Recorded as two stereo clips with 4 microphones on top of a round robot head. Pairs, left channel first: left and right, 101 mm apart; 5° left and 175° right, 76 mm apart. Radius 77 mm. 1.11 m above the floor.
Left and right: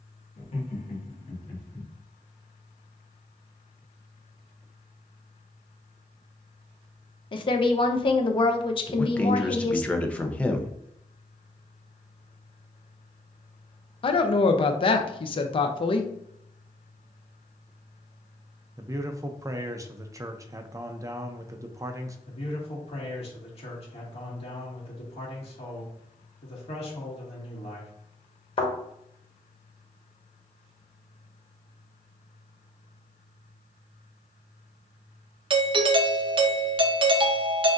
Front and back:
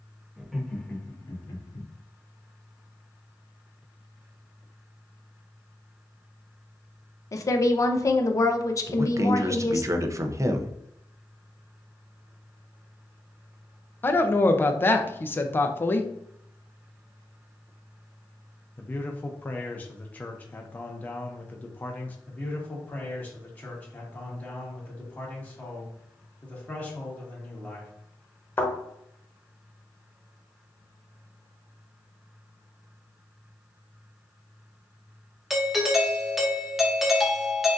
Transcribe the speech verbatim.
If there be one thing in the world which can What be more danger is to be hideous... dreaded from him? I don't know about that, he said thoughtfully. The beautiful prayers of the church had gone down with the departing. The beautiful prayers of the church had gone down with the departing soul to the threshold of the new life.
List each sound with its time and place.
0.4 s laughter: 105° left, 1.5 m; by 1.9 s 30° left, 2 m
7.3 s a woman speaking: 55° left, 0.8 m
8.9 s a man speaking: 165° left, 0.6 m
14.0 s a woman speaking: 65° left, 0.6 m
18.8 s a man speaking: 50° right, 0.5 m
22.3 s a man speaking: 75° left, 1.9 m
28.6 s a thud: 60° left, 1.2 m
35.5 s a doorbell: 85° right, 0.7 m